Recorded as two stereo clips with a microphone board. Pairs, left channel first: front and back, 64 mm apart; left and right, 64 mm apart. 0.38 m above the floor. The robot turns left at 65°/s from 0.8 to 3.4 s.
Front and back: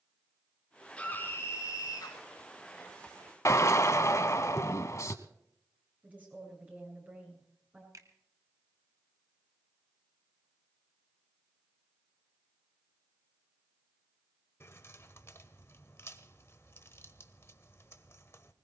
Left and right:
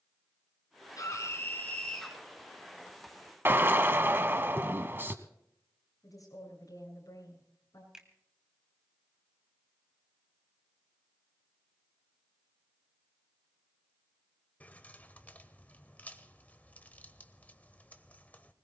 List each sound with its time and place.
1.0 s a scream: 70° left, 4.5 m; by 2.2 s 5° right, 4.5 m
3.5 s a drill: 35° right, 1.2 m
6.0 s a woman speaking: 115° left, 8 m
7.9 s a finger snap: 170° right, 2 m
14.6 s keys jangling: 35° left, 1.1 m